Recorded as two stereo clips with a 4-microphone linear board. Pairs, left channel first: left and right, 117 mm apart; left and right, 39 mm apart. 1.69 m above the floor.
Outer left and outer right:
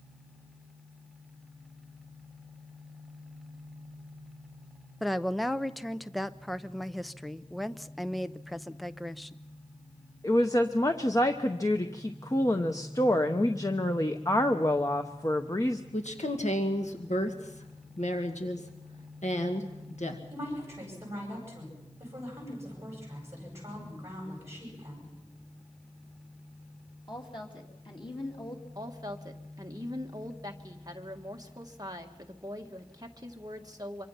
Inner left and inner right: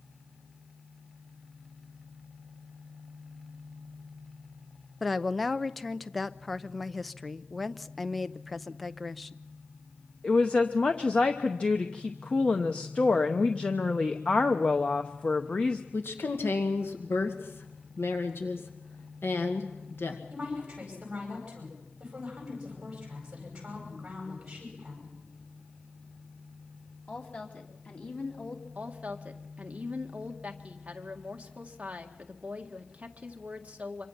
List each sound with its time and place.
5.0 s a woman speaking: centre (ahead or behind), 0.6 m
10.2 s a woman speaking: 30° left (ahead or behind), 0.9 m
15.9 s a woman speaking: 80° left, 1.8 m
20.3 s a woman speaking: 20° right (ahead or behind), 10 m
27.1 s a woman speaking: 45° left (ahead or behind), 3 m
28.8 s a woman speaking: 35° right (ahead or behind), 1.9 m